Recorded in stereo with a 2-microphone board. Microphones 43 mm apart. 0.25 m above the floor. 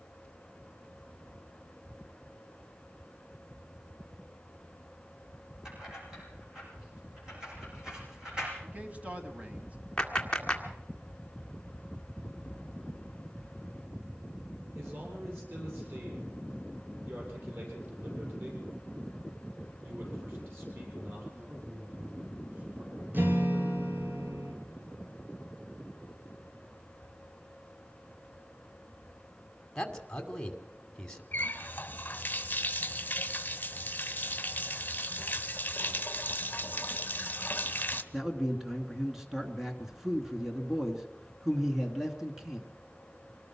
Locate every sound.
5.7 s keys jangling: 15° right (ahead or behind), 8 m
8.6 s a man speaking: 30° right (ahead or behind), 2.0 m
10.0 s a clap: 20° left (ahead or behind), 2 m
14.8 s a man speaking: 65° right (ahead or behind), 7.5 m
21.4 s a man speaking: 50° right (ahead or behind), 9 m
23.1 s a guitar: 45° right (ahead or behind), 3 m
29.8 s a man speaking: 15° left (ahead or behind), 2.5 m
31.3 s a running tap: 40° left (ahead or behind), 1.0 m
38.1 s a man speaking: 10° right (ahead or behind), 2.5 m